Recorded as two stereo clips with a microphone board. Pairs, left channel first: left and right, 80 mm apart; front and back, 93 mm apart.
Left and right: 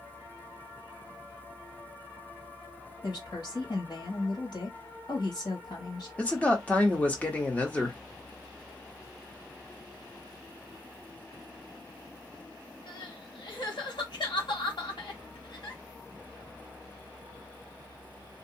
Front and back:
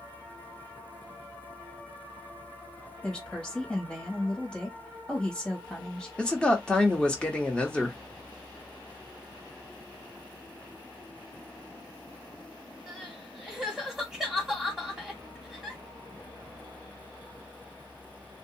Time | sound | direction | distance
3.0 | a woman speaking | 80° left | 1.9 m
6.2 | a woman speaking | 60° left | 0.8 m
12.9 | crying | 95° left | 1.7 m